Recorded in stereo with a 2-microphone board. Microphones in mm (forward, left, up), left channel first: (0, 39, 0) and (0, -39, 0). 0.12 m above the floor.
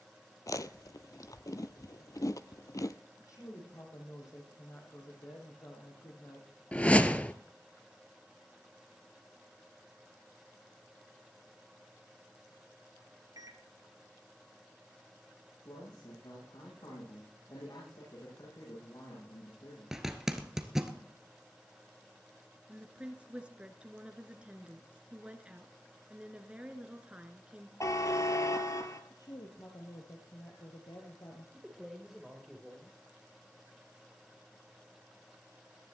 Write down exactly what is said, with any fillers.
Surely Papa knows they cannot go to bed without my good night. Wilson felt high confidence, and the aspect of the country was wild and mysterious. And the prince whispered to one of his attendants, who went out, and in a very little time came... Surely Papa knows I cannot go to bed without... The claims of Uncle Holmes.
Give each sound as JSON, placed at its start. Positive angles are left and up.
{"t": 0.5, "sound": "chewing", "side_deg": 50, "distance_m": 0.5}
{"t": 3.2, "sound": "a woman speaking", "side_deg": 45, "distance_m": 5.5}
{"t": 6.7, "sound": "a whoosh", "side_deg": 20, "distance_m": 0.7}
{"t": 13.4, "sound": "a microwave", "side_deg": -55, "distance_m": 2.0}
{"t": 15.7, "sound": "a man speaking", "side_deg": 65, "distance_m": 8.0}
{"t": 19.9, "sound": "a zipper", "side_deg": -5, "distance_m": 1.4}
{"t": 22.7, "sound": "a woman speaking", "side_deg": -15, "distance_m": 1.8}
{"t": 27.8, "sound": "a buzzer", "side_deg": 45, "distance_m": 1.3}
{"t": 29.1, "sound": "a woman speaking", "side_deg": 60, "distance_m": 2.0}
{"t": 31.5, "sound": "a man speaking", "side_deg": -5, "distance_m": 2.5}